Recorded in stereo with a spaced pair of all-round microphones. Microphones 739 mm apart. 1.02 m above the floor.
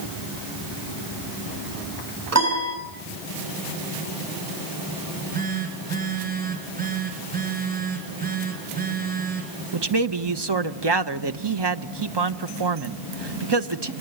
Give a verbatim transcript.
Which maybe you sort of gather that he had to keep on performing, because the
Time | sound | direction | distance
2.3 | a piano | 20° right (ahead or behind) | 8.5 m
5.0 | a phone buzzing | 10° right (ahead or behind) | 5 m
9.7 | a man speaking | 35° right (ahead or behind) | 0.9 m